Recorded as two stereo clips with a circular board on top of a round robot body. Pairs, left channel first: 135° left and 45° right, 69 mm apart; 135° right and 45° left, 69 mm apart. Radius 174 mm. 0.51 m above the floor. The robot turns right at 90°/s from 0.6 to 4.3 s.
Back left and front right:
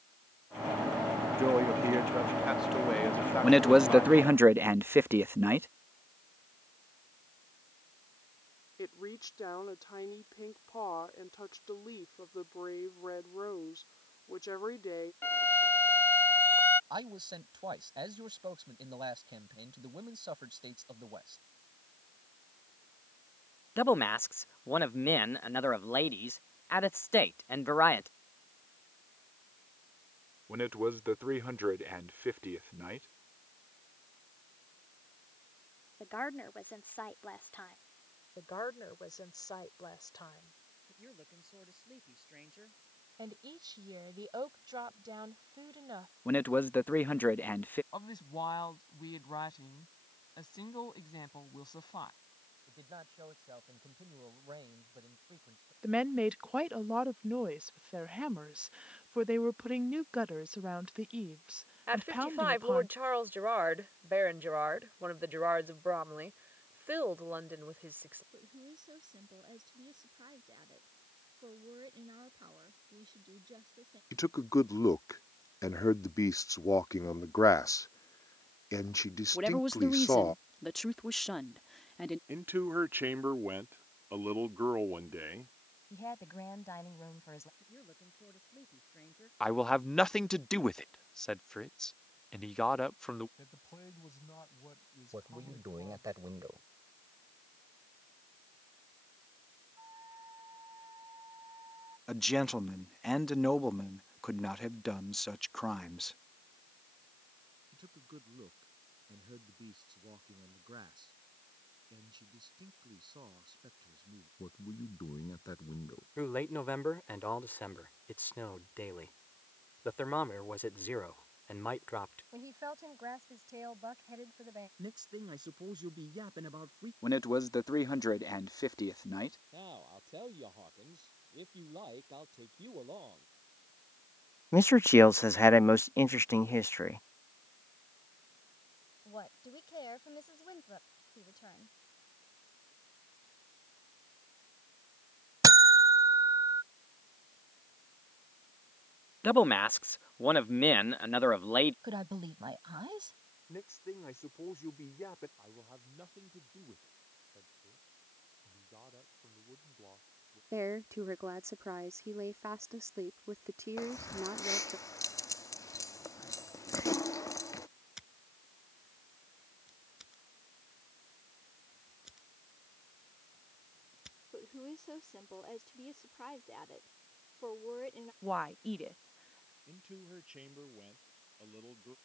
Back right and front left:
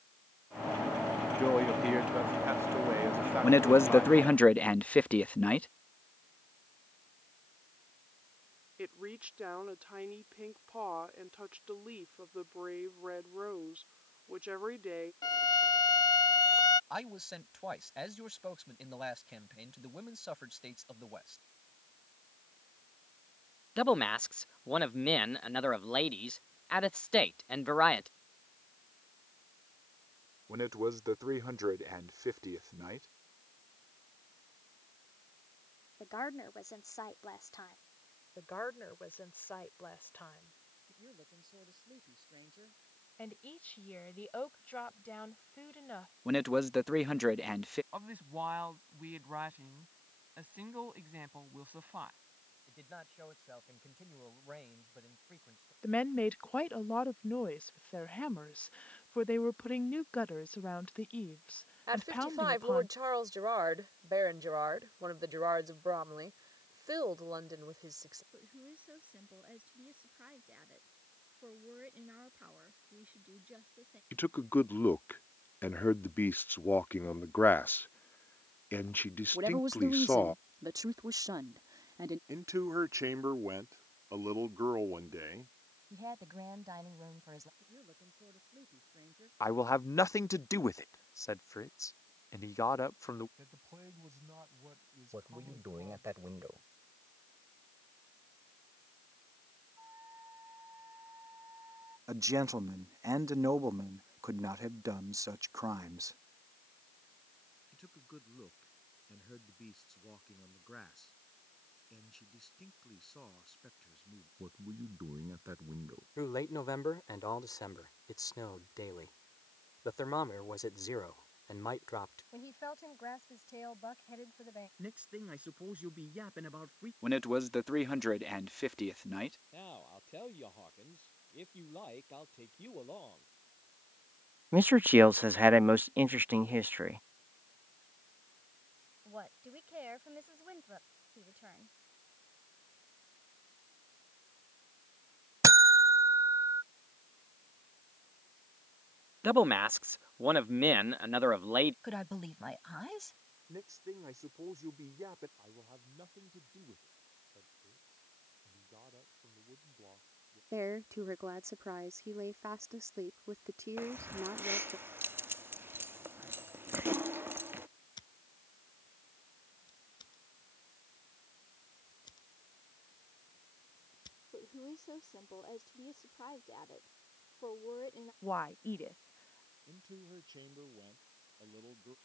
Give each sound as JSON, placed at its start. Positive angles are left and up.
{"t": 1.4, "sound": "a man speaking", "azimuth_deg": -80}
{"t": 3.4, "sound": "a man speaking", "azimuth_deg": -155}
{"t": 8.8, "sound": "a woman speaking", "azimuth_deg": 115}
{"t": 15.2, "sound": "a violin", "azimuth_deg": -165}
{"t": 16.9, "sound": "a man speaking", "azimuth_deg": -40}
{"t": 23.8, "sound": "a man speaking", "azimuth_deg": 160}
{"t": 30.5, "sound": "a man speaking", "azimuth_deg": 15}
{"t": 36.0, "sound": "a woman speaking", "azimuth_deg": -160}
{"t": 38.4, "sound": "a woman speaking", "azimuth_deg": 160}
{"t": 40.9, "sound": "a man speaking", "azimuth_deg": 35}
{"t": 43.2, "sound": "a woman speaking", "azimuth_deg": -65}
{"t": 46.2, "sound": "a man speaking", "azimuth_deg": 130}
{"t": 47.9, "sound": "a woman speaking", "azimuth_deg": 110}
{"t": 52.7, "sound": "a man speaking", "azimuth_deg": -40}
{"t": 55.8, "sound": "a woman speaking", "azimuth_deg": -100}
{"t": 61.9, "sound": "a woman speaking", "azimuth_deg": 15}
{"t": 68.3, "sound": "a woman speaking", "azimuth_deg": -25}
{"t": 74.1, "sound": "a man speaking", "azimuth_deg": 165}
{"t": 79.3, "sound": "a woman speaking", "azimuth_deg": 45}
{"t": 82.3, "sound": "a man speaking", "azimuth_deg": 10}
{"t": 85.9, "sound": "a woman speaking", "azimuth_deg": 80}
{"t": 87.6, "sound": "a man speaking", "azimuth_deg": 70}
{"t": 89.4, "sound": "a man speaking", "azimuth_deg": -145}
{"t": 93.4, "sound": "a man speaking", "azimuth_deg": 90}
{"t": 95.1, "sound": "a man speaking", "azimuth_deg": -5}
{"t": 99.8, "sound": "a flute", "azimuth_deg": -10}
{"t": 102.1, "sound": "a man speaking", "azimuth_deg": 50}
{"t": 107.7, "sound": "a man speaking", "azimuth_deg": -50}
{"t": 114.4, "sound": "a man speaking", "azimuth_deg": 95}
{"t": 116.2, "sound": "a man speaking", "azimuth_deg": -160}
{"t": 122.3, "sound": "a woman speaking", "azimuth_deg": -90}
{"t": 124.8, "sound": "a man speaking", "azimuth_deg": -30}
{"t": 127.0, "sound": "a man speaking", "azimuth_deg": 135}
{"t": 129.5, "sound": "a man speaking", "azimuth_deg": -65}
{"t": 134.5, "sound": "a man speaking", "azimuth_deg": 95}
{"t": 139.1, "sound": "a woman speaking", "azimuth_deg": 110}
{"t": 145.4, "sound": "a buzzer", "azimuth_deg": -5}
{"t": 149.2, "sound": "a man speaking", "azimuth_deg": 85}
{"t": 151.8, "sound": "a woman speaking", "azimuth_deg": -45}
{"t": 153.5, "sound": "a man speaking", "azimuth_deg": 80}
{"t": 155.4, "sound": "a man speaking", "azimuth_deg": 25}
{"t": 160.5, "sound": "a woman speaking", "azimuth_deg": 0}
{"t": 163.8, "sound": "keys jangling", "azimuth_deg": 100}
{"t": 168.0, "sound": "scissors", "azimuth_deg": -130}
{"t": 174.3, "sound": "a woman speaking", "azimuth_deg": -145}
{"t": 178.2, "sound": "a woman speaking", "azimuth_deg": -145}
{"t": 179.7, "sound": "a man speaking", "azimuth_deg": 35}